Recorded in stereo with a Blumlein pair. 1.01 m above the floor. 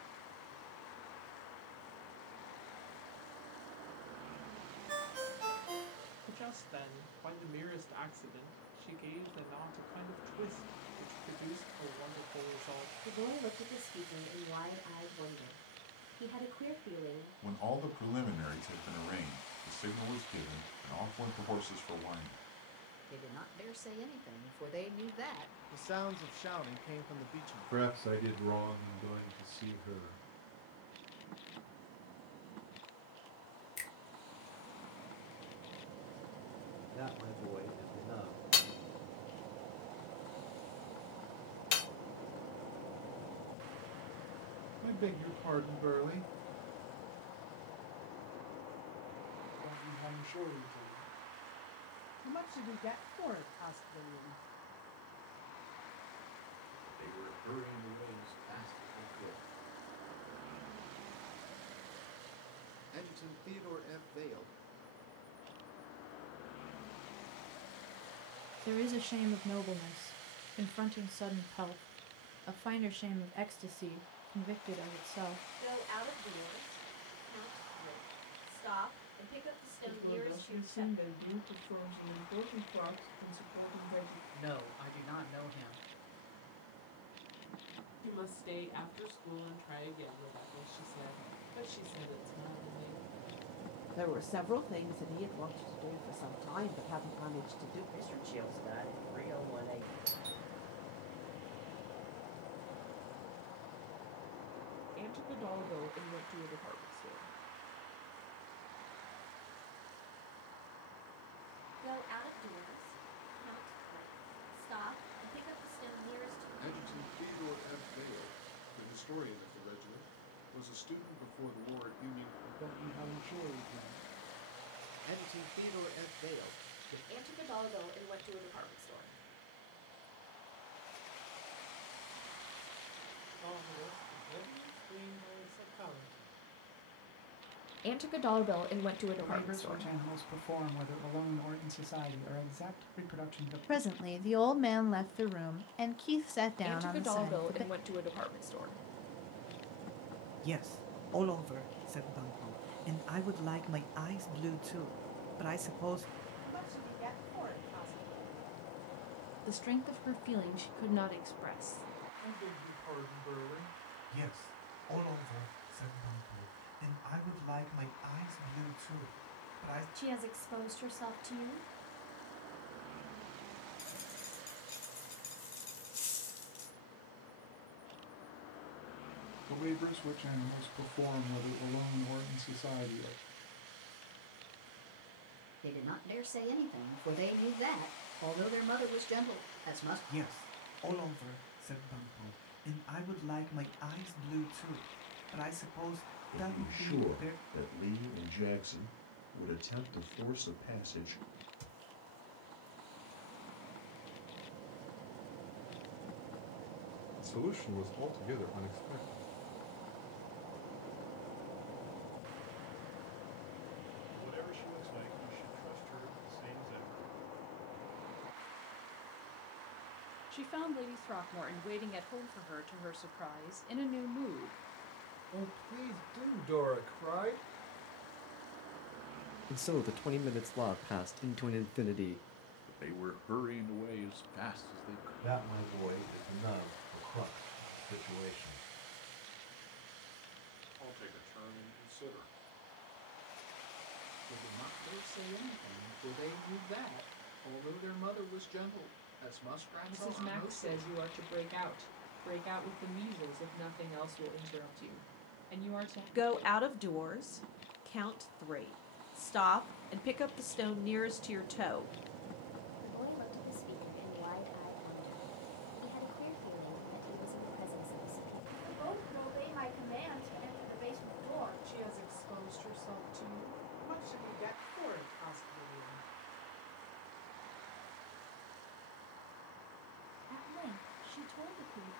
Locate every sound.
4.9 s a ringtone: 45° right, 2 m
6.3 s a woman speaking: 55° right, 0.9 m
13.1 s a woman speaking: 65° right, 1.4 m
17.4 s a man speaking: 45° left, 1.2 m
23.1 s a woman speaking: 10° right, 1.1 m
25.7 s a man speaking: 45° left, 0.6 m
27.7 s a man speaking: 50° right, 0.8 m
33.8 s a finger snap: 20° left, 0.9 m
36.9 s a man speaking: 30° right, 1.2 m
38.5 s hammering: 45° left, 0.5 m
44.8 s a man speaking: 55° right, 0.9 m
49.5 s a man speaking: 55° left, 1.1 m
52.2 s a woman speaking: 50° left, 0.6 m
56.9 s a man speaking: 50° right, 1.6 m
62.9 s a man speaking: 40° right, 1.0 m
68.7 s a woman speaking: 40° right, 0.6 m
75.6 s a woman speaking: 60° right, 1.9 m
79.8 s a woman speaking: 65° left, 0.9 m
84.3 s a man speaking: 40° left, 1.1 m
88.0 s a woman speaking: 60° left, 1.2 m
94.0 s a woman speaking: 35° left, 0.6 m
97.9 s a man speaking: 40° right, 1.6 m
100.1 s a doorbell: 50° right, 1.9 m
105.0 s a woman speaking: 10° right, 0.8 m
111.8 s a woman speaking: 40° right, 1.8 m
116.6 s a man speaking: 55° left, 0.9 m
122.5 s a man speaking: 35° right, 0.8 m
125.0 s a man speaking: 65° right, 0.5 m
127.1 s a woman speaking: 40° right, 1.5 m
133.4 s a man speaking: 40° right, 1.6 m
137.8 s a woman speaking: 35° left, 0.6 m
139.2 s a man speaking: 35° left, 1.2 m
143.7 s a woman speaking: 20° left, 0.6 m
146.6 s a woman speaking: 30° left, 0.7 m
150.4 s a man speaking: 35° right, 0.5 m
156.4 s a woman speaking: 45° right, 1.9 m
159.5 s a woman speaking: 60° left, 0.6 m
162.2 s a man speaking: 45° right, 1.8 m
164.1 s a man speaking: 45° right, 2 m
169.9 s a woman speaking: 25° right, 1.5 m
173.8 s a dropped coin: 50° left, 1.4 m
179.5 s a man speaking: 55° left, 0.9 m
185.6 s a woman speaking: 70° right, 0.7 m
190.1 s a man speaking: 35° left, 1.2 m
196.3 s a man speaking: 70° left, 0.8 m
201.3 s a crack: 60° right, 2 m
207.2 s a man speaking: 30° left, 1.0 m
214.1 s a man speaking: 45° right, 2 m
220.3 s a woman speaking: 15° left, 0.9 m
225.3 s a man speaking: 30° right, 1.4 m
229.5 s a man speaking: 30° left, 0.5 m
232.7 s a man speaking: 35° left, 0.8 m
235.2 s a man speaking: 45° right, 2 m
240.8 s a man speaking: 50° right, 1.7 m
244.3 s a woman speaking: 65° right, 2 m
249.9 s a woman speaking: 45° right, 1.2 m
256.1 s a woman speaking: 35° left, 0.7 m
262.8 s a woman speaking: 65° left, 0.5 m
268.5 s a woman speaking: 45° right, 2 m
271.6 s a woman speaking: 30° right, 1.5 m
273.8 s a woman speaking: 50° left, 1.1 m
280.3 s a woman speaking: 45° right, 0.9 m